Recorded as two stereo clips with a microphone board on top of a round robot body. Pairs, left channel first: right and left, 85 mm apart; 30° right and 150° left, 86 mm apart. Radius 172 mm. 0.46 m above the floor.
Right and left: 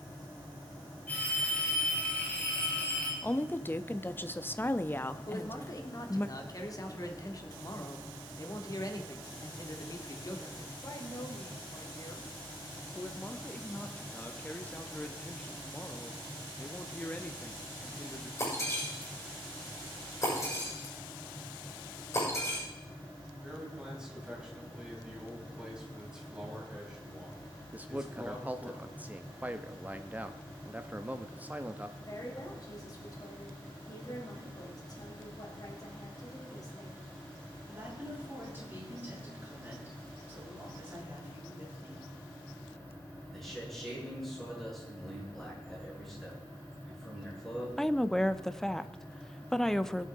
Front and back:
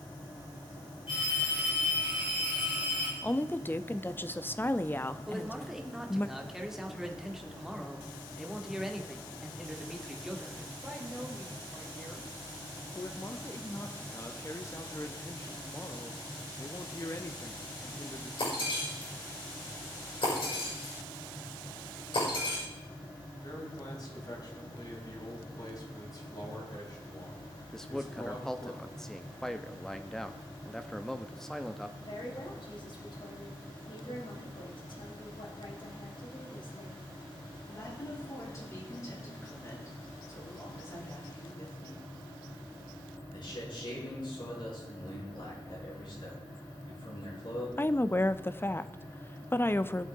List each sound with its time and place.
1.1 s a phone ringing: 15° right, 3.5 m
3.2 s a woman speaking: 60° right, 0.9 m
5.3 s a man speaking: 125° right, 2 m
10.8 s a woman speaking: 140° right, 2.5 m
12.9 s a man speaking: 30° right, 1.2 m
18.4 s breaking glass: 30° right, 7.5 m
23.4 s a man speaking: 10° left, 5 m
27.7 s a man speaking: 50° left, 0.9 m
32.0 s a woman speaking: 45° right, 4 m
37.7 s a woman speaking: 20° left, 8 m
43.3 s a man speaking: 5° right, 7 m
47.8 s a woman speaking: 10° right, 0.7 m